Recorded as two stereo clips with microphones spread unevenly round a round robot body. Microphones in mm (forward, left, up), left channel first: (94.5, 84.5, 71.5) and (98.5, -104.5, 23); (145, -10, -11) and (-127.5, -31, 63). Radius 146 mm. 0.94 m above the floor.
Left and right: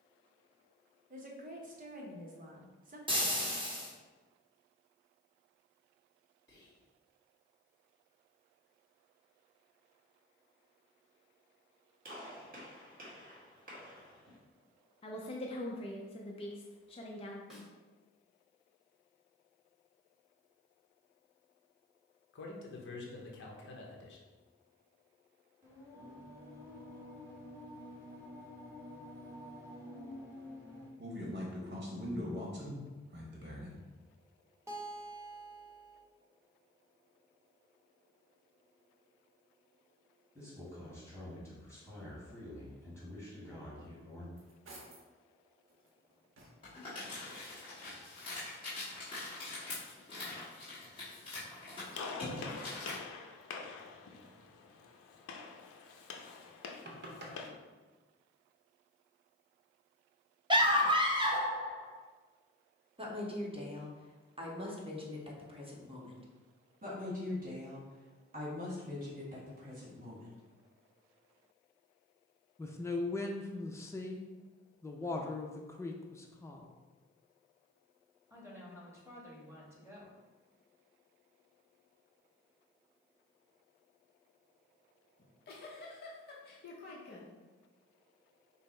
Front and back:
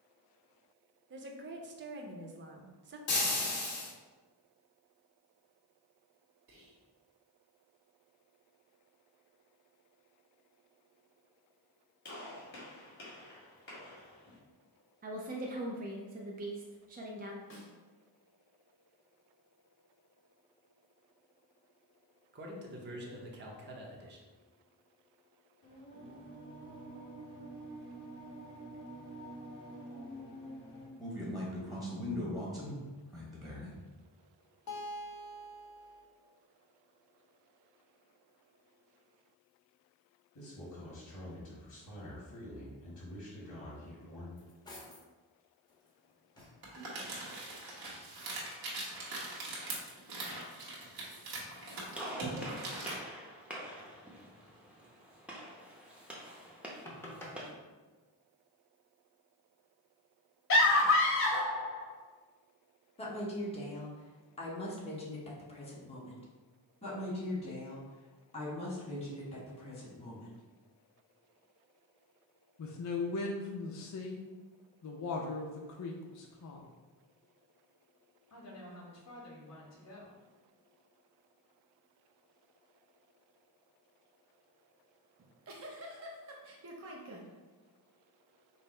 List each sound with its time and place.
1.1 s a woman speaking: 120° right, 0.7 m
3.1 s frying: 25° right, 1.5 m
6.5 s whispering: 135° left, 1.6 m
12.1 s a gunshot: 50° right, 1.9 m
15.0 s a woman speaking: 135° left, 0.5 m
17.5 s a snare drum: 10° right, 1.4 m
22.3 s a man speaking: 125° left, 0.8 m
25.6 s singing: 15° right, 1.9 m
31.0 s a man speaking: 80° right, 1.0 m
34.7 s a guitar: 15° right, 1.3 m
40.4 s a man speaking: 10° right, 1.7 m
44.4 s cutlery clinking: 75° right, 0.9 m
46.6 s crumpling: 165° left, 1.2 m
52.0 s a gunshot: 95° left, 0.6 m
56.9 s knocking: 75° right, 0.9 m
60.5 s a scream: 30° right, 1.2 m
63.0 s a woman speaking: 45° right, 1.2 m
66.8 s a woman speaking: 55° right, 1.7 m
72.6 s a man speaking: 10° left, 0.6 m
78.3 s a woman speaking: 15° right, 1.8 m
85.2 s a giggle: 140° left, 0.7 m